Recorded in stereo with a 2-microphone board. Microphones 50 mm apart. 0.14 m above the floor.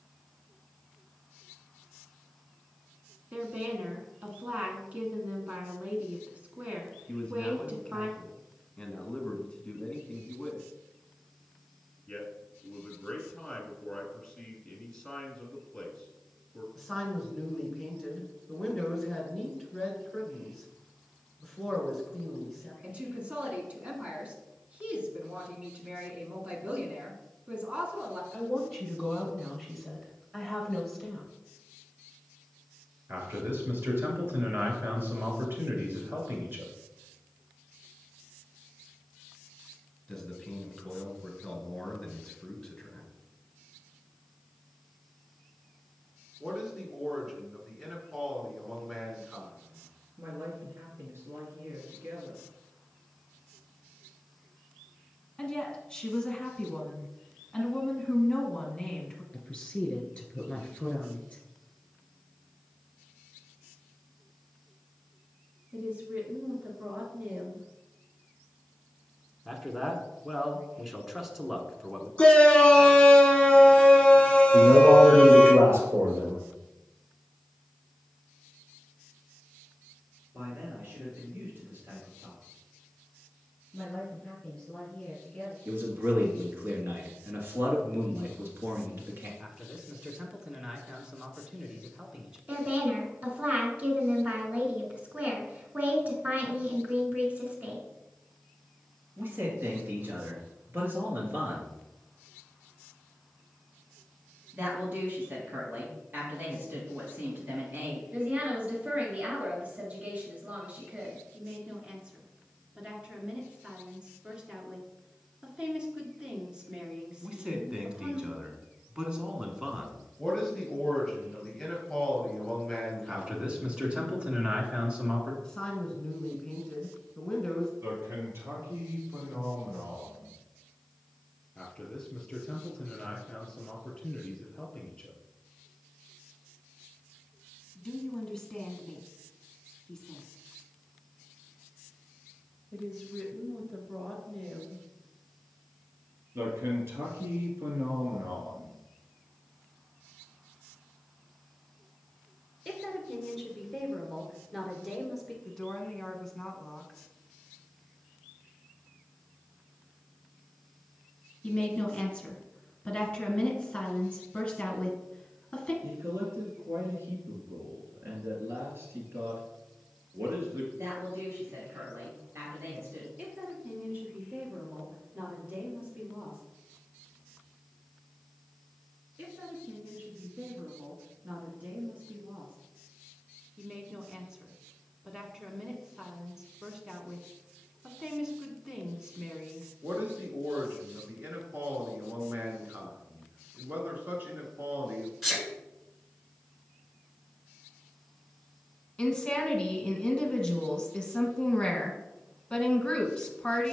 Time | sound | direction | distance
3.3 | a woman speaking | 30° right (ahead or behind) | 1.2 m
7.1 | a man speaking | 20° left (ahead or behind) | 1.1 m
12.1 | a man speaking | 15° left (ahead or behind) | 1.1 m
16.8 | a man speaking | centre (ahead or behind) | 2 m
22.8 | a woman speaking | 25° right (ahead or behind) | 1.6 m
28.3 | a woman speaking | centre (ahead or behind) | 2.5 m
33.1 | a man speaking | 45° right (ahead or behind) | 1.8 m
40.1 | a man speaking | 10° left (ahead or behind) | 1.9 m
46.4 | a man speaking | 10° right (ahead or behind) | 1.8 m
50.2 | a woman speaking | 55° right (ahead or behind) | 3 m
55.4 | a woman speaking | 15° left (ahead or behind) | 1.5 m
59.3 | a woman speaking | 20° left (ahead or behind) | 1.9 m
65.7 | a woman speaking | 35° right (ahead or behind) | 1.8 m
69.5 | a man speaking | 5° right (ahead or behind) | 1.2 m
72.2 | a shout | 20° left (ahead or behind) | 1.5 m
74.5 | a man speaking | 65° right (ahead or behind) | 2.5 m
80.3 | a man speaking | 50° right (ahead or behind) | 2.5 m
83.7 | a woman speaking | 15° left (ahead or behind) | 2.5 m
85.7 | a man speaking | 45° right (ahead or behind) | 1.8 m
89.4 | a man speaking | 15° right (ahead or behind) | 1.2 m
92.5 | a woman speaking | 30° right (ahead or behind) | 1.7 m
99.2 | a man speaking | 45° right (ahead or behind) | 3 m
104.5 | a woman speaking | 40° right (ahead or behind) | 3.5 m
108.1 | a woman speaking | 30° right (ahead or behind) | 1.6 m
111.3 | a woman speaking | 20° right (ahead or behind) | 1.6 m
117.2 | a man speaking | 15° right (ahead or behind) | 1.1 m
120.2 | a man speaking | 5° left (ahead or behind) | 2.5 m
123.1 | a man speaking | 20° right (ahead or behind) | 1.5 m
125.4 | a man speaking | 15° left (ahead or behind) | 1.1 m
127.8 | a man speaking | 55° right (ahead or behind) | 3 m
131.6 | a man speaking | 20° left (ahead or behind) | 2.5 m
137.8 | a woman speaking | 15° left (ahead or behind) | 1.2 m
142.7 | a woman speaking | 5° left (ahead or behind) | 1.3 m
146.3 | a man speaking | 60° right (ahead or behind) | 2.5 m
152.7 | a woman speaking | 5° right (ahead or behind) | 1.8 m
155.4 | a woman speaking | 10° left (ahead or behind) | 1.1 m
161.4 | a woman speaking | 20° left (ahead or behind) | 1.5 m
165.8 | a man speaking | 55° right (ahead or behind) | 3 m
170.8 | a woman speaking | 60° right (ahead or behind) | 3 m
173.2 | a woman speaking | 30° right (ahead or behind) | 2.5 m
179.2 | a woman speaking | 40° right (ahead or behind) | 1.7 m
183.6 | a woman speaking | 10° right (ahead or behind) | 1.2 m
189.8 | a man speaking | 40° right (ahead or behind) | 1.5 m
195.2 | a sneeze | centre (ahead or behind) | 2.0 m
199.0 | a woman speaking | 20° left (ahead or behind) | 1.2 m